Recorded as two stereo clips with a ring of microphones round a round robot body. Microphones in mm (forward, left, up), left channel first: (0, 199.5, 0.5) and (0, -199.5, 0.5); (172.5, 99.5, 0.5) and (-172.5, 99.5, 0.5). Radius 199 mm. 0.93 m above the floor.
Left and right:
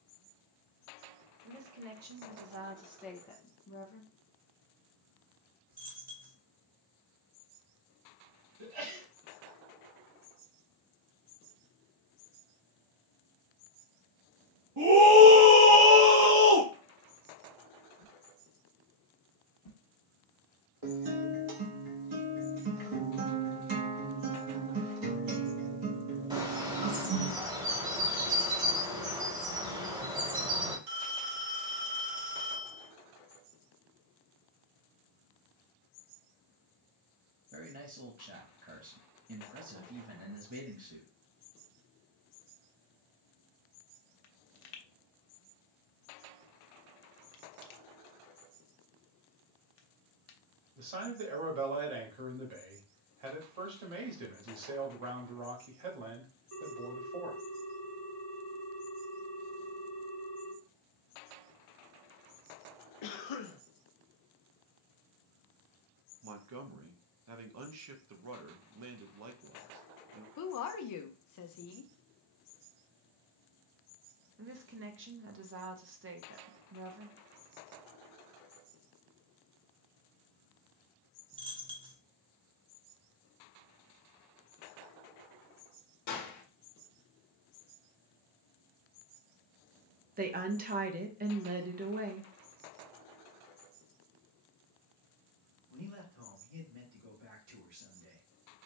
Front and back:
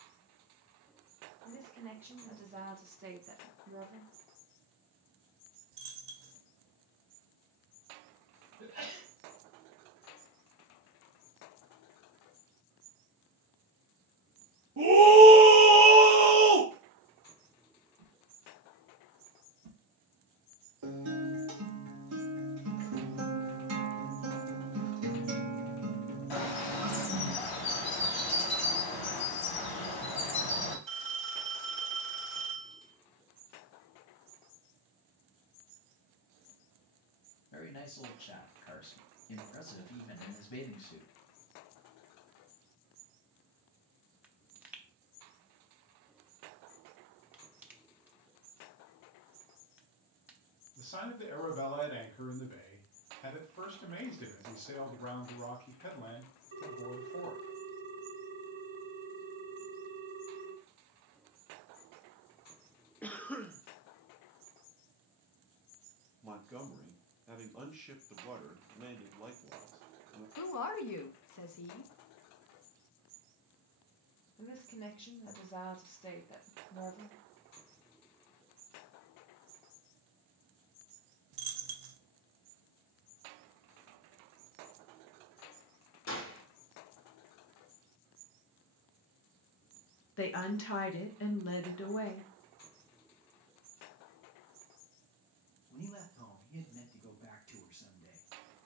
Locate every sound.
1.4 s a woman speaking: 85° right, 1.3 m; by 4.0 s 135° left, 1.1 m
5.7 s a dropped coin: 160° right, 1.1 m
8.6 s a sneeze: 115° right, 3 m
14.8 s a scream: 130° right, 1.2 m
18.0 s a whoosh: 140° left, 0.9 m
20.8 s a guitar: 130° right, 1.4 m
26.3 s a bird: 10° right, 0.9 m
30.9 s a phone ringing: 90° right, 2.5 m
37.5 s a man speaking: 30° right, 1.0 m
44.2 s a pop: 95° left, 0.9 m
50.8 s a man speaking: 75° right, 1.6 m
56.5 s a ringtone: 140° right, 1.6 m
63.0 s a cough: 85° left, 0.7 m
66.2 s a man speaking: 90° right, 0.7 m
70.4 s a woman speaking: 40° left, 0.8 m
74.4 s a woman speaking: 65° right, 0.7 m
81.3 s a dropped coin: 165° right, 0.6 m
86.1 s a gunshot: 50° left, 1.2 m
90.2 s a woman speaking: 30° right, 0.6 m
95.7 s a man speaking: 105° right, 2 m